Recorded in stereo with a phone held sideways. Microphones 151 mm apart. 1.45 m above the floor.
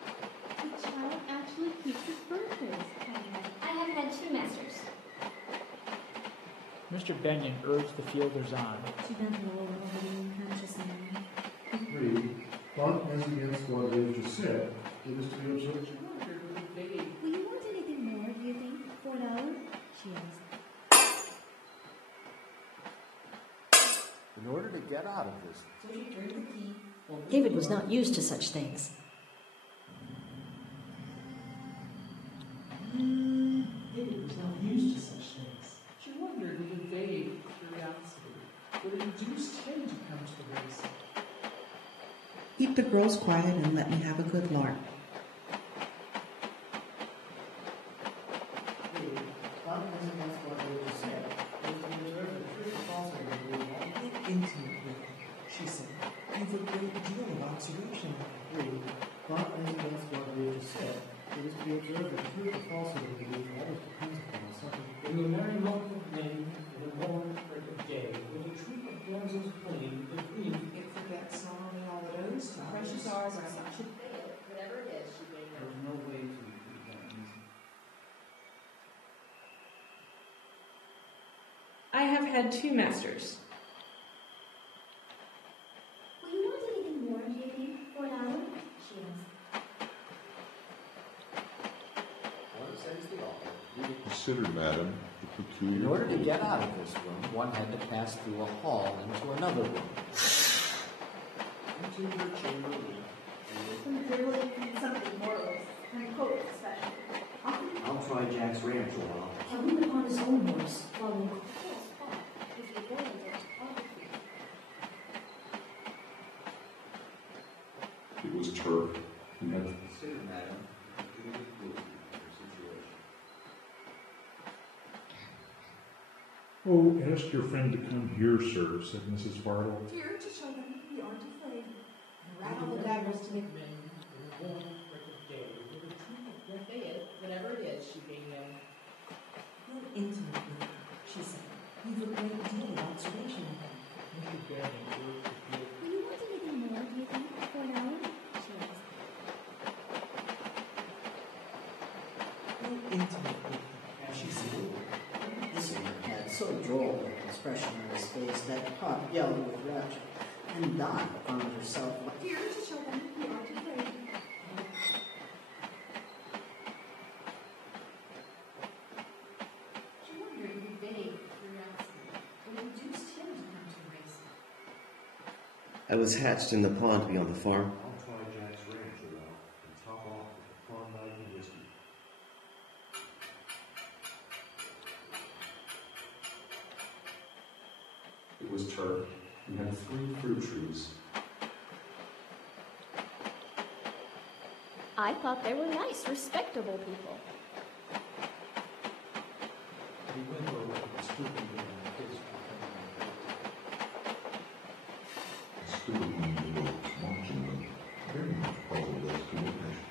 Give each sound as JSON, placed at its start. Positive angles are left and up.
{"t": 0.6, "sound": "a woman speaking", "side_deg": -65, "distance_m": 0.7}
{"t": 3.6, "sound": "a woman speaking", "side_deg": -30, "distance_m": 1.7}
{"t": 6.9, "sound": "a man speaking", "side_deg": 35, "distance_m": 0.6}
{"t": 9.0, "sound": "a woman speaking", "side_deg": -60, "distance_m": 0.6}
{"t": 11.9, "sound": "a man speaking", "side_deg": 75, "distance_m": 1.2}
{"t": 15.8, "sound": "a woman speaking", "side_deg": 0, "distance_m": 4.5}
{"t": 17.2, "sound": "a woman speaking", "side_deg": -60, "distance_m": 0.7}
{"t": 20.9, "sound": "breaking glass", "side_deg": 20, "distance_m": 1.0}
{"t": 24.4, "sound": "a man speaking", "side_deg": -25, "distance_m": 0.6}
{"t": 25.8, "sound": "a woman speaking", "side_deg": -40, "distance_m": 2.0}
{"t": 27.3, "sound": "a woman speaking", "side_deg": -5, "distance_m": 0.7}
{"t": 29.9, "sound": "a phone buzzing", "side_deg": -30, "distance_m": 1.5}
{"t": 33.9, "sound": "a woman speaking", "side_deg": -20, "distance_m": 3.5}
{"t": 36.0, "sound": "a woman speaking", "side_deg": 35, "distance_m": 3.0}
{"t": 42.6, "sound": "a woman speaking", "side_deg": -85, "distance_m": 0.5}
{"t": 48.9, "sound": "a man speaking", "side_deg": 15, "distance_m": 4.5}
{"t": 54.0, "sound": "a woman speaking", "side_deg": -65, "distance_m": 1.2}
{"t": 58.5, "sound": "a man speaking", "side_deg": 65, "distance_m": 1.2}
{"t": 65.0, "sound": "a man speaking", "side_deg": -25, "distance_m": 4.0}
{"t": 70.7, "sound": "a woman speaking", "side_deg": -30, "distance_m": 1.7}
{"t": 72.6, "sound": "a woman speaking", "side_deg": 60, "distance_m": 1.3}
{"t": 74.0, "sound": "a woman speaking", "side_deg": 5, "distance_m": 2.5}
{"t": 75.5, "sound": "a man speaking", "side_deg": 45, "distance_m": 2.5}
{"t": 81.9, "sound": "a woman speaking", "side_deg": 65, "distance_m": 0.8}
{"t": 86.2, "sound": "a woman speaking", "side_deg": 15, "distance_m": 4.0}
{"t": 92.5, "sound": "a man speaking", "side_deg": 35, "distance_m": 1.4}
{"t": 94.0, "sound": "a man speaking", "side_deg": 40, "distance_m": 0.7}
{"t": 95.7, "sound": "a man speaking", "side_deg": 30, "distance_m": 0.9}
{"t": 100.1, "sound": "a drill", "side_deg": 25, "distance_m": 3.5}
{"t": 101.7, "sound": "a man speaking", "side_deg": 5, "distance_m": 4.5}
{"t": 103.8, "sound": "a woman speaking", "side_deg": -25, "distance_m": 1.9}
{"t": 107.8, "sound": "a man speaking", "side_deg": 15, "distance_m": 3.0}
{"t": 109.5, "sound": "a woman speaking", "side_deg": 15, "distance_m": 3.5}
{"t": 111.5, "sound": "a woman speaking", "side_deg": -40, "distance_m": 1.2}
{"t": 118.2, "sound": "a man speaking", "side_deg": 45, "distance_m": 1.9}
{"t": 119.8, "sound": "a man speaking", "side_deg": -15, "distance_m": 3.0}
{"t": 124.9, "sound": "whispering", "side_deg": 75, "distance_m": 1.0}
{"t": 126.7, "sound": "a man speaking", "side_deg": 70, "distance_m": 0.8}
{"t": 129.9, "sound": "a woman speaking", "side_deg": -30, "distance_m": 1.6}
{"t": 132.4, "sound": "a man speaking", "side_deg": 30, "distance_m": 3.5}
{"t": 136.7, "sound": "a woman speaking", "side_deg": -45, "distance_m": 1.1}
{"t": 139.7, "sound": "a woman speaking", "side_deg": -35, "distance_m": 1.8}
{"t": 144.1, "sound": "a man speaking", "side_deg": 75, "distance_m": 1.2}
{"t": 145.8, "sound": "a woman speaking", "side_deg": -70, "distance_m": 0.7}
{"t": 152.6, "sound": "a woman speaking", "side_deg": 50, "distance_m": 1.3}
{"t": 154.0, "sound": "a man speaking", "side_deg": -30, "distance_m": 4.5}
{"t": 155.5, "sound": "a man speaking", "side_deg": 15, "distance_m": 1.6}
{"t": 162.2, "sound": "a woman speaking", "side_deg": -10, "distance_m": 2.5}
{"t": 164.7, "sound": "cutlery clinking", "side_deg": 15, "distance_m": 0.7}
{"t": 170.0, "sound": "a woman speaking", "side_deg": -10, "distance_m": 2.0}
{"t": 175.9, "sound": "a man speaking", "side_deg": -75, "distance_m": 0.7}
{"t": 177.8, "sound": "a man speaking", "side_deg": 40, "distance_m": 3.0}
{"t": 182.9, "sound": "ticking", "side_deg": 10, "distance_m": 4.5}
{"t": 188.4, "sound": "a man speaking", "side_deg": -20, "distance_m": 4.5}
{"t": 195.0, "sound": "a woman speaking", "side_deg": 0, "distance_m": 0.5}
{"t": 200.1, "sound": "a man speaking", "side_deg": 5, "distance_m": 1.8}
{"t": 205.6, "sound": "a man speaking", "side_deg": -10, "distance_m": 1.5}